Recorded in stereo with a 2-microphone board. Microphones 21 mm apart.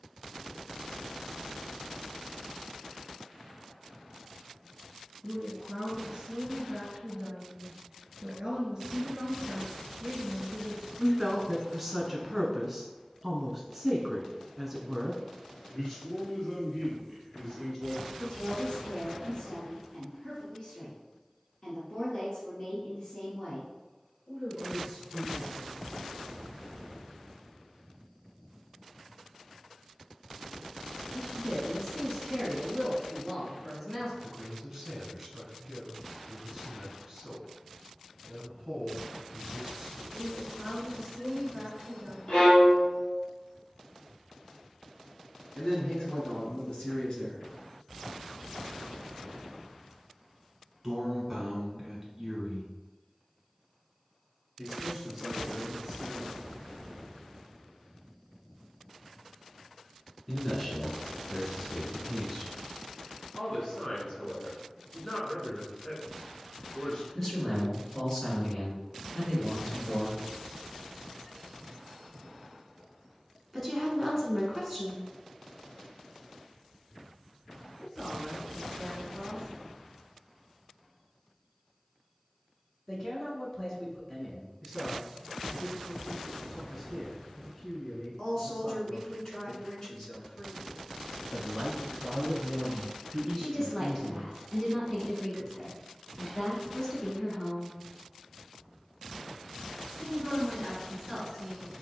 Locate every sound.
5.2 s a woman speaking: 35° right (ahead or behind), 1.9 m
11.0 s a woman speaking: 5° right (ahead or behind), 1.2 m
15.7 s a man speaking: 5° left (ahead or behind), 1.8 m
18.2 s a woman speaking: 40° left (ahead or behind), 1.4 m
24.3 s a woman speaking: 35° left (ahead or behind), 1.8 m
31.1 s a man speaking: 10° left (ahead or behind), 1.3 m
34.2 s a man speaking: 15° right (ahead or behind), 1.1 m
40.1 s a woman speaking: 10° right (ahead or behind), 1.9 m
42.3 s a violin: 60° left (ahead or behind), 1.7 m
45.5 s a man speaking: 50° left (ahead or behind), 1.6 m
50.8 s a man speaking: 5° right (ahead or behind), 1.4 m
54.6 s a man speaking: 5° left (ahead or behind), 1.5 m
60.3 s a man speaking: centre (ahead or behind), 1.1 m
63.4 s a woman speaking: 30° left (ahead or behind), 1.2 m
67.2 s a man speaking: 25° left (ahead or behind), 1.9 m
73.5 s a woman speaking: 5° left (ahead or behind), 1.1 m
77.8 s a woman speaking: 25° left (ahead or behind), 1.3 m
82.9 s a man speaking: 20° left (ahead or behind), 1.1 m
84.6 s a man speaking: 15° left (ahead or behind), 1.9 m
88.2 s a man speaking: 30° left (ahead or behind), 1.4 m
91.3 s a man speaking: 35° right (ahead or behind), 1.7 m
93.4 s a woman speaking: 15° left (ahead or behind), 1.1 m
100.0 s a woman speaking: 25° left (ahead or behind), 1.9 m